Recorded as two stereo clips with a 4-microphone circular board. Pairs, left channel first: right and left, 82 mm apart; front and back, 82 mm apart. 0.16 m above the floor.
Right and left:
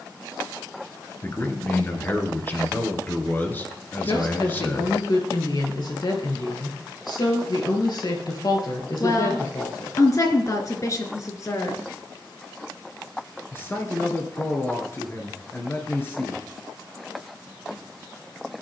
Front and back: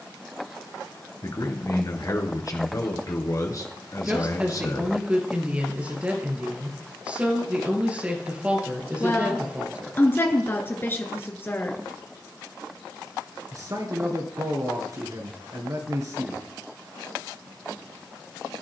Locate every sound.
1.2 s a man speaking: 30° right, 2 m
4.1 s a woman speaking: 105° right, 3.5 m
9.0 s a woman speaking: 55° right, 2 m
13.5 s a man speaking: 145° right, 2.5 m